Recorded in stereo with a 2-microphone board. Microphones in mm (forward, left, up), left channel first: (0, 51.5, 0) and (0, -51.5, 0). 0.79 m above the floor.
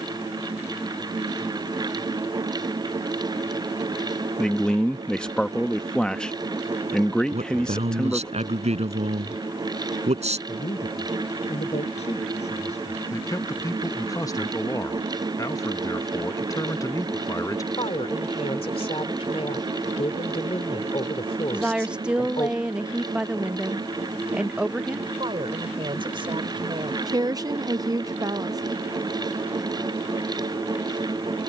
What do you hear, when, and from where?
4.4 s a man speaking: 10° left (ahead or behind)
7.3 s a man speaking: 80° right
10.5 s a man speaking: 80° left
13.1 s a man speaking: 30° left (ahead or behind)
17.8 s a woman speaking: 60° left (ahead or behind)
21.5 s a woman speaking: 10° right (ahead or behind)
25.2 s a woman speaking: 50° right (ahead or behind)
27.1 s a woman speaking: 35° right (ahead or behind)